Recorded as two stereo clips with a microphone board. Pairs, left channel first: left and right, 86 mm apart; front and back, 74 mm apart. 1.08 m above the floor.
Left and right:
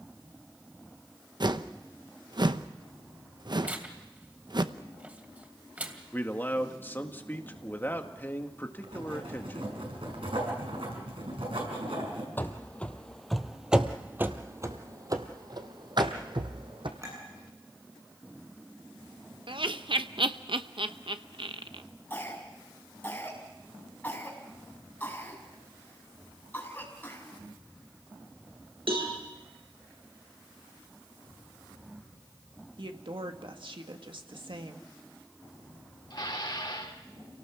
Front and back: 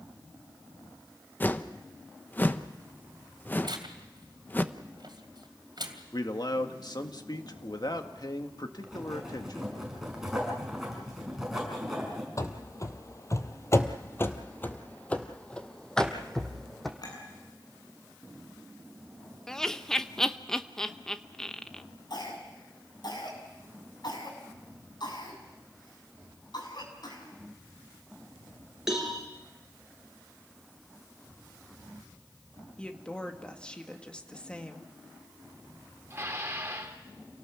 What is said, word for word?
Read aloud some speech without paying particular attention. He adored Bathsheba just the same.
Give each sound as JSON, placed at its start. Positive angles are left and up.
{"t": 1.4, "sound": "a whoosh", "azimuth_deg": -60, "distance_m": 0.8}
{"t": 3.6, "sound": "tearing paper", "azimuth_deg": -160, "distance_m": 2.5}
{"t": 6.1, "sound": "a man speaking", "azimuth_deg": 25, "distance_m": 1.7}
{"t": 8.8, "sound": "writing", "azimuth_deg": -95, "distance_m": 6.0}
{"t": 12.4, "sound": "running footsteps", "azimuth_deg": 30, "distance_m": 1.6}
{"t": 17.0, "sound": "a clink", "azimuth_deg": -35, "distance_m": 9.5}
{"t": 19.5, "sound": "laughter", "azimuth_deg": -80, "distance_m": 1.0}
{"t": 22.1, "sound": "a cough", "azimuth_deg": 20, "distance_m": 7.0}
{"t": 28.9, "sound": "a cowbell", "azimuth_deg": -95, "distance_m": 6.0}
{"t": 32.8, "sound": "a woman speaking", "azimuth_deg": -75, "distance_m": 1.9}
{"t": 36.1, "sound": "dishes clattering", "azimuth_deg": 125, "distance_m": 2.0}